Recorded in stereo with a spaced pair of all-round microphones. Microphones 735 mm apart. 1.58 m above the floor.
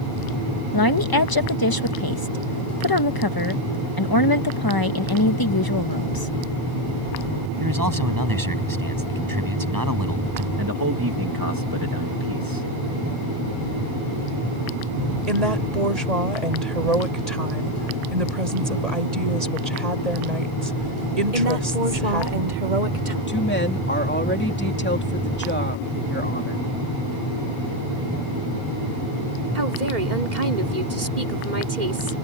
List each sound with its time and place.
0.7 s a woman speaking: 30° left (ahead or behind)
7.6 s a man speaking: 25° right (ahead or behind)
10.6 s a man speaking: 30° right (ahead or behind)
15.3 s a woman speaking: 60° right (ahead or behind)
21.3 s a woman speaking: 85° right
23.3 s a woman speaking: 15° left (ahead or behind)
29.6 s a woman speaking: 75° right (ahead or behind)